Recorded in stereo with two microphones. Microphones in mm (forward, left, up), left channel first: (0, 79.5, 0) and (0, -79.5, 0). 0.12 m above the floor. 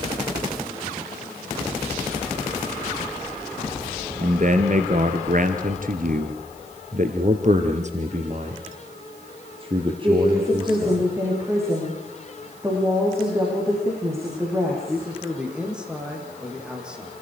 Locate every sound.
4.2 s a man speaking: 50° right (ahead or behind), 2.5 m; by 11.0 s 30° right (ahead or behind), 4 m
10.0 s a woman speaking: 15° right (ahead or behind), 8.5 m
14.9 s a man speaking: 5° right (ahead or behind), 6.5 m